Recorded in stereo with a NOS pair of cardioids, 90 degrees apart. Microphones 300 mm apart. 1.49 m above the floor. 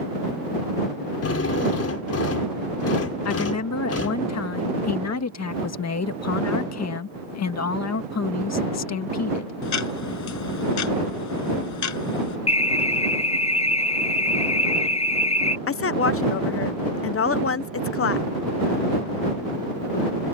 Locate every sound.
1.2 s a drill: 50° left
3.2 s a woman speaking: 60° left
9.6 s ticking: 70° left
12.5 s an alarm: 20° left
15.7 s a woman speaking: 45° left